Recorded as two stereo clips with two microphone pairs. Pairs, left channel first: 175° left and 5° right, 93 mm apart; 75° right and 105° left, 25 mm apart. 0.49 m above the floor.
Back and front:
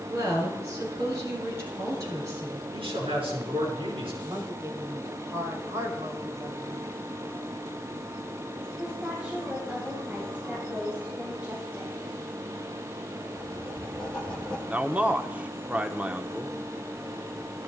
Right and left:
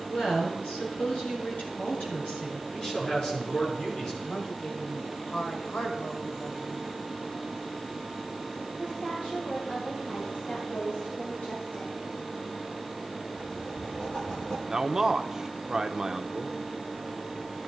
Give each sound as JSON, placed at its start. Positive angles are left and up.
{"t": 0.1, "sound": "a woman speaking", "azimuth_deg": -60, "distance_m": 6.0}
{"t": 2.7, "sound": "a man speaking", "azimuth_deg": -25, "distance_m": 5.5}
{"t": 4.2, "sound": "a woman speaking", "azimuth_deg": -55, "distance_m": 2.5}
{"t": 8.8, "sound": "a woman speaking", "azimuth_deg": -80, "distance_m": 3.5}
{"t": 13.4, "sound": "writing", "azimuth_deg": -100, "distance_m": 3.0}
{"t": 14.7, "sound": "a man speaking", "azimuth_deg": 60, "distance_m": 0.8}